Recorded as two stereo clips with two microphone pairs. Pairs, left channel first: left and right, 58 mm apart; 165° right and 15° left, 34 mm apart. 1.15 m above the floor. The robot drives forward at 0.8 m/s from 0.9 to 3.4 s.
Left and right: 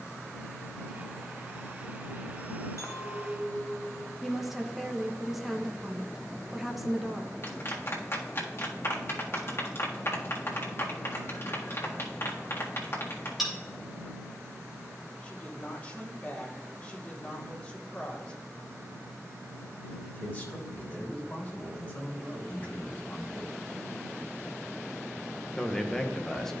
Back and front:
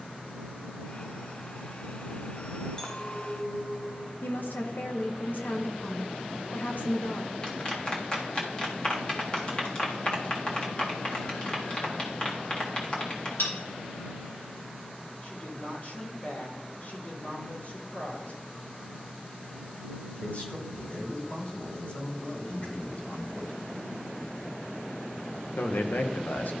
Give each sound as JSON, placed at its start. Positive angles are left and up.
{"t": 2.8, "sound": "a clink", "azimuth_deg": 120, "distance_m": 1.3}
{"t": 4.2, "sound": "a woman speaking", "azimuth_deg": -175, "distance_m": 1.0}
{"t": 7.4, "sound": "a clap", "azimuth_deg": 135, "distance_m": 1.6}
{"t": 13.4, "sound": "a bell", "azimuth_deg": -175, "distance_m": 2.5}
{"t": 15.2, "sound": "a woman speaking", "azimuth_deg": 160, "distance_m": 3.0}
{"t": 20.1, "sound": "a man speaking", "azimuth_deg": 150, "distance_m": 3.0}
{"t": 25.6, "sound": "a man speaking", "azimuth_deg": 170, "distance_m": 0.9}